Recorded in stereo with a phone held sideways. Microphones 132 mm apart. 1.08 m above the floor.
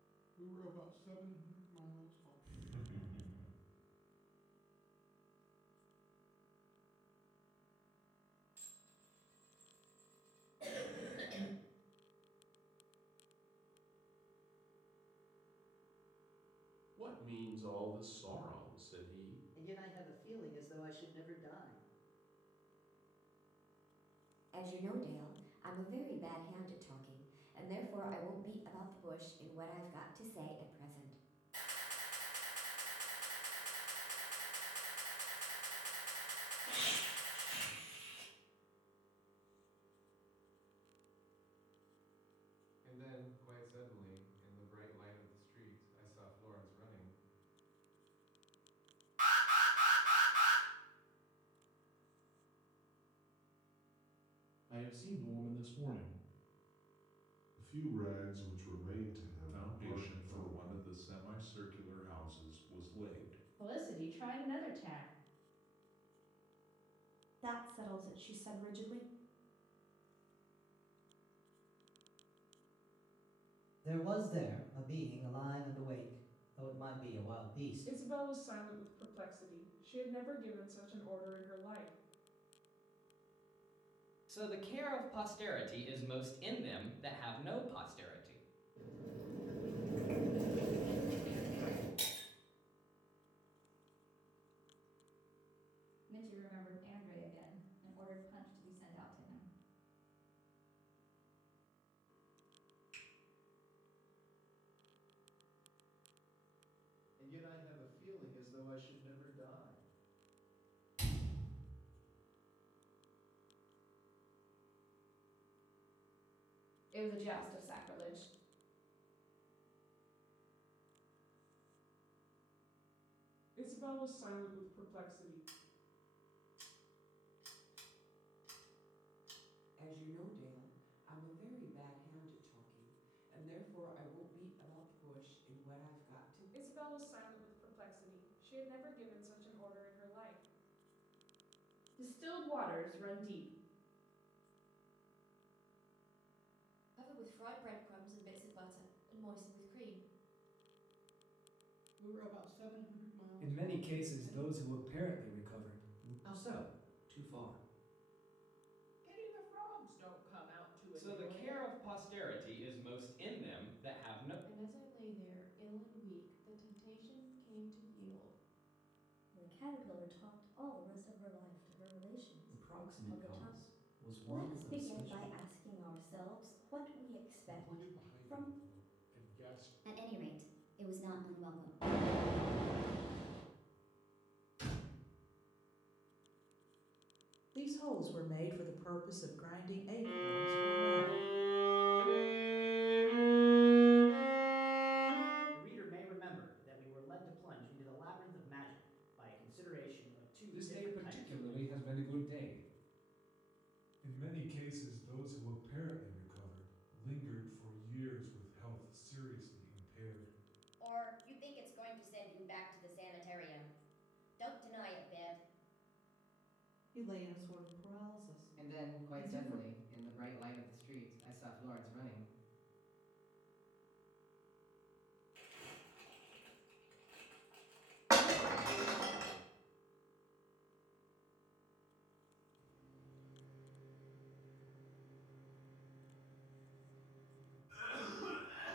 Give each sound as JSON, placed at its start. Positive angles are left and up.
{"t": 0.4, "sound": "a man speaking", "side_deg": 10, "distance_m": 0.8}
{"t": 2.4, "sound": "laughter", "side_deg": -35, "distance_m": 0.9}
{"t": 8.6, "sound": "dishes clattering", "side_deg": -15, "distance_m": 1.3}
{"t": 10.6, "sound": "a cough", "side_deg": -65, "distance_m": 1.7}
{"t": 17.0, "sound": "a man speaking", "side_deg": -45, "distance_m": 0.7}
{"t": 19.6, "sound": "a man speaking", "side_deg": 20, "distance_m": 0.7}
{"t": 24.5, "sound": "a woman speaking", "side_deg": -25, "distance_m": 0.6}
{"t": 31.5, "sound": "a camera shutter", "side_deg": -80, "distance_m": 1.3}
{"t": 36.7, "sound": "laughter", "side_deg": -45, "distance_m": 1.1}
{"t": 42.8, "sound": "a man speaking", "side_deg": -15, "distance_m": 1.3}
{"t": 49.2, "sound": "an alarm", "side_deg": -75, "distance_m": 0.7}
{"t": 54.7, "sound": "a man speaking", "side_deg": -55, "distance_m": 1.4}
{"t": 57.6, "sound": "a man speaking", "side_deg": -40, "distance_m": 1.8}
{"t": 59.5, "sound": "a man speaking", "side_deg": -80, "distance_m": 0.8}
{"t": 63.6, "sound": "a woman speaking", "side_deg": -65, "distance_m": 1.9}
{"t": 67.4, "sound": "a woman speaking", "side_deg": -45, "distance_m": 0.5}
{"t": 73.8, "sound": "a man speaking", "side_deg": -60, "distance_m": 1.9}
{"t": 77.8, "sound": "a woman speaking", "side_deg": -65, "distance_m": 1.4}
{"t": 84.3, "sound": "a man speaking", "side_deg": 0, "distance_m": 0.6}
{"t": 88.8, "sound": "boiling", "side_deg": -80, "distance_m": 0.7}
{"t": 92.0, "sound": "breaking glass", "side_deg": 50, "distance_m": 0.7}
{"t": 96.1, "sound": "a woman speaking", "side_deg": -45, "distance_m": 1.3}
{"t": 102.9, "sound": "a finger snap", "side_deg": -70, "distance_m": 1.2}
{"t": 107.2, "sound": "a man speaking", "side_deg": -50, "distance_m": 1.3}
{"t": 111.0, "sound": "a thud", "side_deg": -70, "distance_m": 1.6}
{"t": 116.9, "sound": "a woman speaking", "side_deg": 5, "distance_m": 1.3}
{"t": 123.6, "sound": "a woman speaking", "side_deg": 15, "distance_m": 0.9}
{"t": 125.5, "sound": "scissors", "side_deg": -15, "distance_m": 0.9}
{"t": 129.8, "sound": "a woman speaking", "side_deg": -75, "distance_m": 1.4}
{"t": 136.5, "sound": "a woman speaking", "side_deg": -20, "distance_m": 0.7}
{"t": 142.0, "sound": "a woman speaking", "side_deg": 0, "distance_m": 1.1}
{"t": 147.0, "sound": "a woman speaking", "side_deg": -35, "distance_m": 0.8}
{"t": 152.0, "sound": "a man speaking", "side_deg": -50, "distance_m": 0.6}
{"t": 153.4, "sound": "a man speaking", "side_deg": -65, "distance_m": 0.6}
{"t": 156.2, "sound": "a man speaking", "side_deg": -45, "distance_m": 1.5}
{"t": 159.0, "sound": "a woman speaking", "side_deg": -65, "distance_m": 0.8}
{"t": 160.9, "sound": "a man speaking", "side_deg": -75, "distance_m": 1.0}
{"t": 164.4, "sound": "a woman speaking", "side_deg": 25, "distance_m": 0.6}
{"t": 169.3, "sound": "a woman speaking", "side_deg": -40, "distance_m": 1.3}
{"t": 172.5, "sound": "a man speaking", "side_deg": -45, "distance_m": 1.5}
{"t": 174.3, "sound": "a woman speaking", "side_deg": -35, "distance_m": 0.7}
{"t": 177.5, "sound": "a man speaking", "side_deg": -50, "distance_m": 1.5}
{"t": 179.8, "sound": "a woman speaking", "side_deg": -75, "distance_m": 0.5}
{"t": 181.8, "sound": "an explosion", "side_deg": 40, "distance_m": 0.8}
{"t": 184.6, "sound": "a door slam", "side_deg": -75, "distance_m": 1.7}
{"t": 187.6, "sound": "a woman speaking", "side_deg": 25, "distance_m": 0.5}
{"t": 190.0, "sound": "a violin", "side_deg": -60, "distance_m": 1.9}
{"t": 195.5, "sound": "a man speaking", "side_deg": 5, "distance_m": 0.6}
{"t": 200.5, "sound": "a man speaking", "side_deg": -40, "distance_m": 0.8}
{"t": 204.0, "sound": "a man speaking", "side_deg": -55, "distance_m": 1.7}
{"t": 210.8, "sound": "a woman speaking", "side_deg": 70, "distance_m": 0.5}
{"t": 216.9, "sound": "a woman speaking", "side_deg": -65, "distance_m": 1.4}
{"t": 218.6, "sound": "a man speaking", "side_deg": -50, "distance_m": 1.6}
{"t": 225.3, "sound": "crumpling", "side_deg": -10, "distance_m": 0.8}
{"t": 228.1, "sound": "breaking glass", "side_deg": -25, "distance_m": 0.6}
{"t": 232.6, "sound": "a microwave", "side_deg": -60, "distance_m": 1.3}
{"t": 237.7, "sound": "a cough", "side_deg": -55, "distance_m": 1.5}